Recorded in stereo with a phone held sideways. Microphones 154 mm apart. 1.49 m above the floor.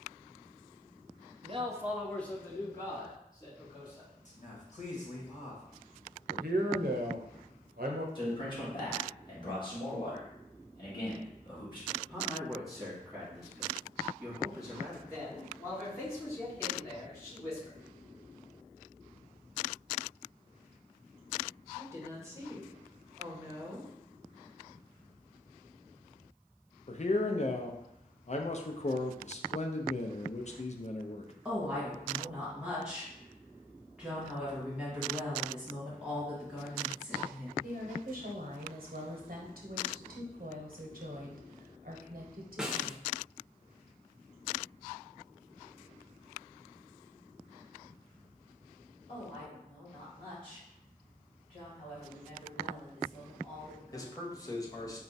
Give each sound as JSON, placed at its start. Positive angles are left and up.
{"t": 1.4, "sound": "a man speaking", "side_deg": -45, "distance_m": 0.5}
{"t": 4.2, "sound": "a man speaking", "side_deg": 50, "distance_m": 1.5}
{"t": 6.3, "sound": "a man speaking", "side_deg": -80, "distance_m": 0.8}
{"t": 8.2, "sound": "a man speaking", "side_deg": 30, "distance_m": 1.6}
{"t": 12.0, "sound": "a man speaking", "side_deg": 0, "distance_m": 2.0}
{"t": 15.1, "sound": "a man speaking", "side_deg": 20, "distance_m": 2.0}
{"t": 21.8, "sound": "a woman speaking", "side_deg": -20, "distance_m": 1.1}
{"t": 26.9, "sound": "a man speaking", "side_deg": 45, "distance_m": 0.5}
{"t": 31.4, "sound": "a woman speaking", "side_deg": -5, "distance_m": 1.9}
{"t": 37.6, "sound": "a woman speaking", "side_deg": -75, "distance_m": 0.9}
{"t": 42.6, "sound": "a snare drum", "side_deg": -5, "distance_m": 0.6}
{"t": 49.1, "sound": "a woman speaking", "side_deg": 35, "distance_m": 2.0}
{"t": 53.9, "sound": "a man speaking", "side_deg": 20, "distance_m": 0.9}